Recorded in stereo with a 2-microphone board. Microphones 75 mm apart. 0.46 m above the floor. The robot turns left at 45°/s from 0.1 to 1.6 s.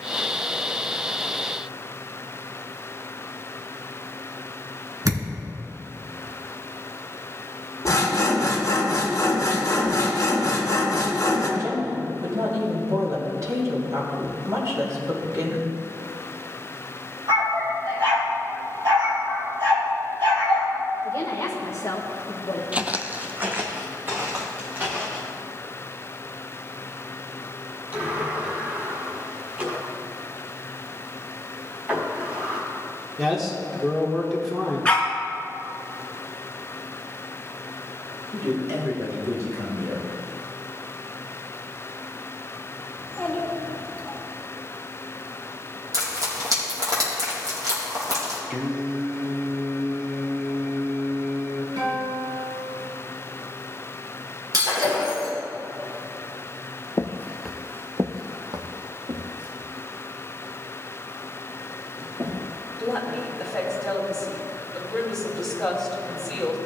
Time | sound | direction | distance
5.0 | a thud | 55° right (ahead or behind) | 2 m
7.8 | sawing | 50° left (ahead or behind) | 2.5 m
11.6 | a woman speaking | 45° right (ahead or behind) | 3 m
17.3 | a dog barking | 85° right | 3 m
21.0 | a woman speaking | 45° left (ahead or behind) | 1.1 m
22.7 | footsteps | 15° right (ahead or behind) | 0.5 m
27.9 | a sliding door | 25° right (ahead or behind) | 3.5 m
33.2 | a man speaking | 5° right (ahead or behind) | 1.2 m
34.9 | a dog barking | 15° left (ahead or behind) | 1.7 m
38.3 | a man speaking | 45° right (ahead or behind) | 1.8 m
43.0 | a child speaking | 20° left (ahead or behind) | 2 m
45.9 | frying | 50° right (ahead or behind) | 4 m
48.5 | singing | 10° right (ahead or behind) | 1.6 m
51.8 | a guitar | 70° right (ahead or behind) | 3.5 m
54.5 | breaking glass | 60° right (ahead or behind) | 3 m
57.0 | footsteps | 45° left (ahead or behind) | 0.7 m
62.8 | a woman speaking | 5° left (ahead or behind) | 2.5 m